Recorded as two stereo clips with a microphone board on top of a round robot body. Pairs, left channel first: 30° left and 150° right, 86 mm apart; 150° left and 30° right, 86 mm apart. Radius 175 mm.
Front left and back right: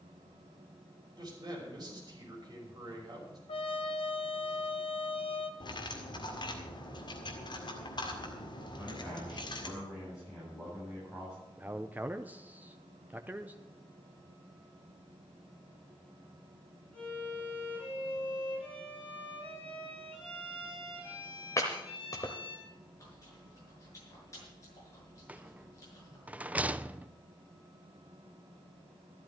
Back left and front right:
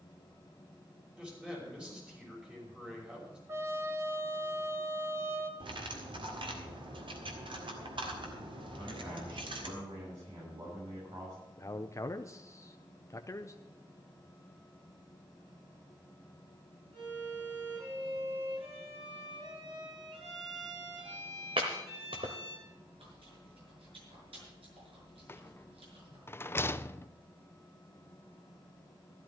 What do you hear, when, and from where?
1.2 s a man speaking: 105° right, 5.5 m
3.5 s a trumpet: 30° left, 1.1 m
5.6 s cutlery clinking: 5° right, 1.9 m
8.7 s a man speaking: 65° right, 7.5 m
11.6 s a man speaking: 150° left, 0.9 m
16.9 s a violin: 45° right, 8.5 m
21.6 s chopping: 25° right, 0.8 m
23.0 s chewing: 25° right, 6.5 m
25.3 s a rattle: 155° left, 0.7 m